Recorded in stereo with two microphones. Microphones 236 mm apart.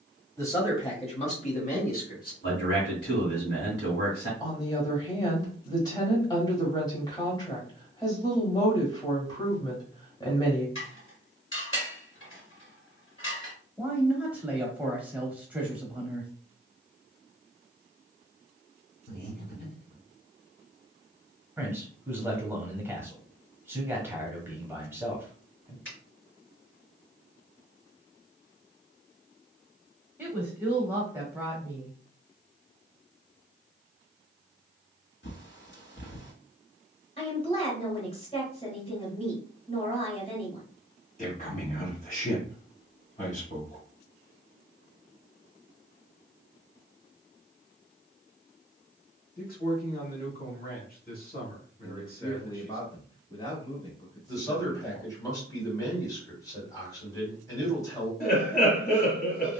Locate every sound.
0.4 s a man speaking: 15° left (ahead or behind), 1.5 m; by 2.3 s 40° left (ahead or behind), 1.9 m
2.4 s a man speaking: 45° left (ahead or behind), 1.9 m
4.4 s a woman speaking: 15° left (ahead or behind), 1.3 m
10.8 s dishes clattering: 60° left (ahead or behind), 1.9 m
13.8 s a man speaking: 5° right (ahead or behind), 0.9 m
19.1 s breathing: 50° left (ahead or behind), 1.3 m
21.6 s a man speaking: 10° right (ahead or behind), 1.0 m
25.9 s a finger snap: 55° left (ahead or behind), 1.7 m
30.2 s a woman speaking: 10° right (ahead or behind), 1.0 m
35.2 s a bird: 50° left (ahead or behind), 0.7 m
37.2 s a woman speaking: 25° left (ahead or behind), 1.3 m
41.2 s a man speaking: 35° left (ahead or behind), 1.6 m
49.4 s a man speaking: 40° left (ahead or behind), 1.6 m
51.8 s a man speaking: 20° left (ahead or behind), 1.0 m
54.3 s a man speaking: 15° left (ahead or behind), 1.7 m
58.2 s laughter: 40° left (ahead or behind), 1.3 m